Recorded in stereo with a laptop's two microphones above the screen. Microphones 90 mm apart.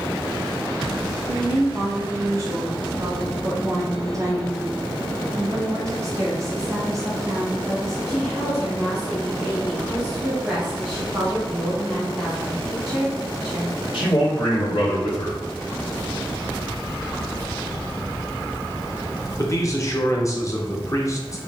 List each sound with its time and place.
1.3 s a woman speaking: 35° right (ahead or behind), 0.9 m
8.1 s a woman speaking: 5° right (ahead or behind), 1.3 m
13.9 s a man speaking: 65° left (ahead or behind), 1.9 m
19.4 s a man speaking: 35° left (ahead or behind), 0.9 m